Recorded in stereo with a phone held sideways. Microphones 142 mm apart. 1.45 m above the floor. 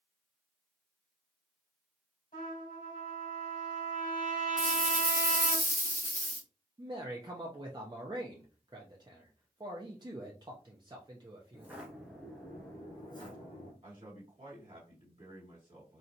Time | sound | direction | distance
2.3 | a trumpet | 70° left (ahead or behind) | 2.5 m
4.6 | a rattle | 60° left (ahead or behind) | 0.8 m
6.8 | a man speaking | 30° right (ahead or behind) | 0.5 m
11.5 | footsteps | 20° right (ahead or behind) | 1.6 m
13.8 | a man speaking | 50° right (ahead or behind) | 1.3 m